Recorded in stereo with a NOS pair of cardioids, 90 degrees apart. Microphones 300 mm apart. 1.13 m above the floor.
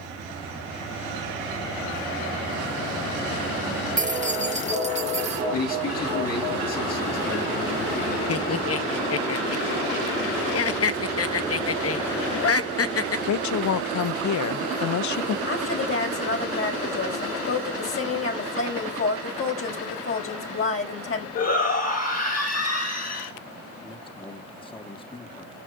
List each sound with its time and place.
4.0 s keys jangling: 25° right, 0.7 m; by 5.4 s 20° right, 2 m
5.5 s a man speaking: 55° left, 7.5 m
8.3 s laughter: 50° left, 1.2 m
13.3 s a woman speaking: 70° left, 0.5 m
15.5 s a woman speaking: 45° left, 5 m
21.4 s a shout: 55° left, 6.5 m
23.8 s a man speaking: 15° left, 2 m